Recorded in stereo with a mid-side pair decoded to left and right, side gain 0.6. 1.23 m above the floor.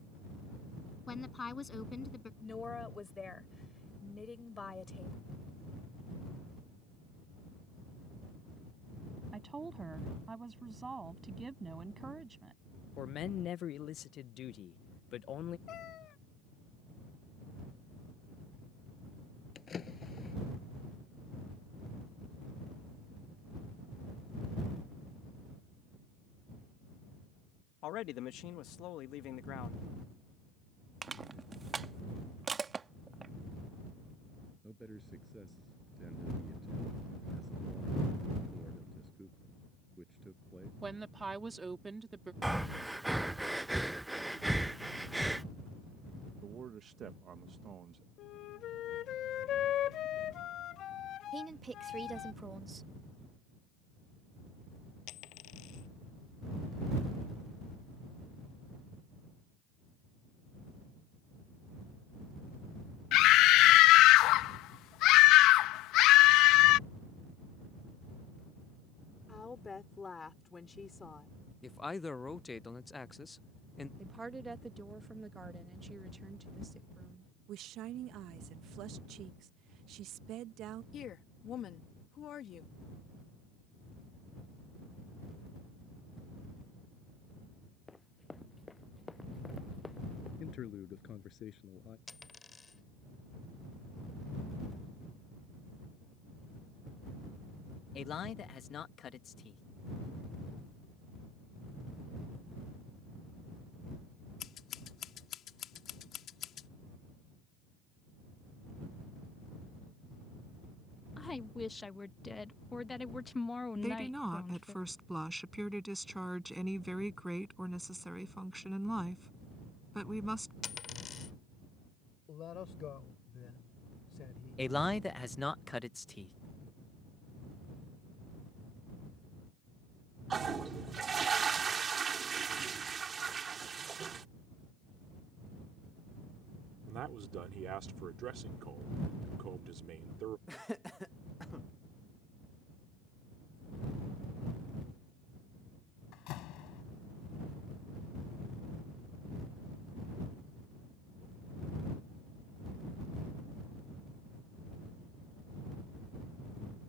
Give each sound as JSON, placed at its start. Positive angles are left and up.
{"t": 1.1, "sound": "a woman speaking", "azimuth_deg": 20}
{"t": 2.4, "sound": "a woman speaking", "azimuth_deg": 25}
{"t": 9.3, "sound": "a woman speaking", "azimuth_deg": -20}
{"t": 13.0, "sound": "a man speaking", "azimuth_deg": 55}
{"t": 15.7, "sound": "a cat meowing", "azimuth_deg": 60}
{"t": 19.6, "sound": "a drawer", "azimuth_deg": 35}
{"t": 27.8, "sound": "a man speaking", "azimuth_deg": 65}
{"t": 31.0, "sound": "crushing", "azimuth_deg": -30}
{"t": 34.6, "sound": "a man speaking", "azimuth_deg": -5}
{"t": 40.8, "sound": "a woman speaking", "azimuth_deg": -20}
{"t": 42.4, "sound": "breathing", "azimuth_deg": -5}
{"t": 46.4, "sound": "a man speaking", "azimuth_deg": -45}
{"t": 48.2, "sound": "a flute", "azimuth_deg": 55}
{"t": 51.3, "sound": "a woman speaking", "azimuth_deg": -25}
{"t": 55.1, "sound": "a dropped coin", "azimuth_deg": 70}
{"t": 63.1, "sound": "a scream", "azimuth_deg": 65}
{"t": 69.3, "sound": "a woman speaking", "azimuth_deg": 25}
{"t": 71.6, "sound": "a man speaking", "azimuth_deg": 15}
{"t": 74.0, "sound": "a woman speaking", "azimuth_deg": -20}
{"t": 77.5, "sound": "a woman speaking", "azimuth_deg": -65}
{"t": 80.9, "sound": "a woman speaking", "azimuth_deg": 50}
{"t": 87.9, "sound": "running footsteps", "azimuth_deg": 15}
{"t": 90.4, "sound": "a man speaking", "azimuth_deg": 50}
{"t": 92.1, "sound": "a dropped coin", "azimuth_deg": 25}
{"t": 98.0, "sound": "a man speaking", "azimuth_deg": 45}
{"t": 104.4, "sound": "scissors", "azimuth_deg": 55}
{"t": 111.2, "sound": "a woman speaking", "azimuth_deg": 15}
{"t": 113.8, "sound": "a woman speaking", "azimuth_deg": -5}
{"t": 120.6, "sound": "a dropped coin", "azimuth_deg": 40}
{"t": 122.3, "sound": "a man speaking", "azimuth_deg": 50}
{"t": 124.6, "sound": "a man speaking", "azimuth_deg": 10}
{"t": 130.3, "sound": "a toilet flushing", "azimuth_deg": -35}
{"t": 136.9, "sound": "a man speaking", "azimuth_deg": -55}
{"t": 140.5, "sound": "laughter", "azimuth_deg": 0}
{"t": 146.1, "sound": "a door slam", "azimuth_deg": 65}